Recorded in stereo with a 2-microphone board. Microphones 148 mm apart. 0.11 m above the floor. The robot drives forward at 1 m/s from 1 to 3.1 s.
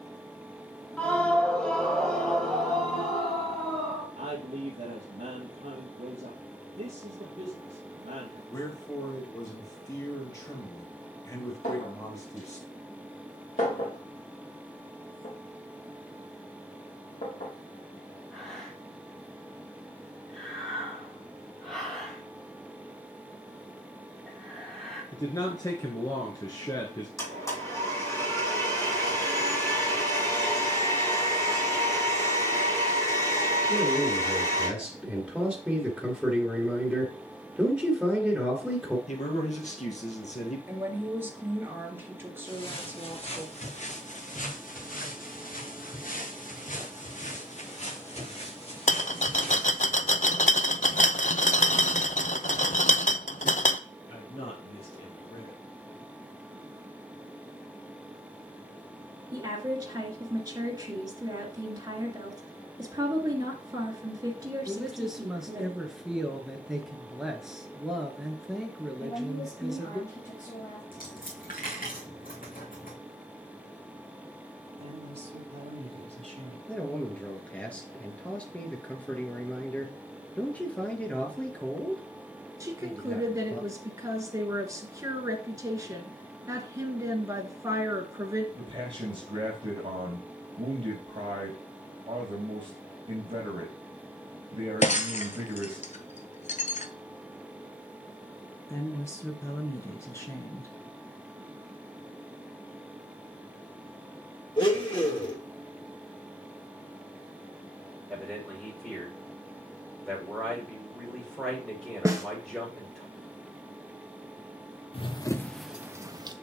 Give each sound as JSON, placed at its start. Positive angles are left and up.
{"t": 1.0, "sound": "a scream", "side_deg": 10, "distance_m": 1.2}
{"t": 4.2, "sound": "a man speaking", "side_deg": -45, "distance_m": 2.5}
{"t": 8.5, "sound": "a man speaking", "side_deg": 25, "distance_m": 2.0}
{"t": 11.6, "sound": "a clink", "side_deg": 70, "distance_m": 2.5}
{"t": 18.3, "sound": "breathing", "side_deg": 5, "distance_m": 2.5}
{"t": 25.1, "sound": "a man speaking", "side_deg": 30, "distance_m": 1.4}
{"t": 27.2, "sound": "a blender", "side_deg": 20, "distance_m": 4.0}
{"t": 33.7, "sound": "a man speaking", "side_deg": -5, "distance_m": 1.9}
{"t": 39.1, "sound": "a man speaking", "side_deg": 55, "distance_m": 2.0}
{"t": 40.7, "sound": "a woman speaking", "side_deg": -15, "distance_m": 2.0}
{"t": 42.5, "sound": "footsteps", "side_deg": 35, "distance_m": 2.5}
{"t": 48.9, "sound": "a rattle", "side_deg": 60, "distance_m": 0.5}
{"t": 54.1, "sound": "a man speaking", "side_deg": 45, "distance_m": 3.0}
{"t": 59.3, "sound": "a woman speaking", "side_deg": -25, "distance_m": 1.7}
{"t": 64.7, "sound": "a man speaking", "side_deg": -5, "distance_m": 1.4}
{"t": 69.0, "sound": "a woman speaking", "side_deg": 25, "distance_m": 2.5}
{"t": 70.9, "sound": "a dropped coin", "side_deg": 85, "distance_m": 2.5}
{"t": 74.8, "sound": "a woman speaking", "side_deg": -50, "distance_m": 3.0}
{"t": 76.7, "sound": "a man speaking", "side_deg": 10, "distance_m": 1.7}
{"t": 82.6, "sound": "a woman speaking", "side_deg": -25, "distance_m": 1.3}
{"t": 88.5, "sound": "a man speaking", "side_deg": -35, "distance_m": 4.0}
{"t": 94.8, "sound": "breaking glass", "side_deg": 55, "distance_m": 0.7}
{"t": 98.7, "sound": "a woman speaking", "side_deg": 20, "distance_m": 1.4}
{"t": 104.6, "sound": "a blender", "side_deg": 35, "distance_m": 2.5}
{"t": 108.1, "sound": "a man speaking", "side_deg": 5, "distance_m": 5.5}
{"t": 112.0, "sound": "a snare drum", "side_deg": -25, "distance_m": 1.2}
{"t": 114.9, "sound": "running footsteps", "side_deg": 45, "distance_m": 0.6}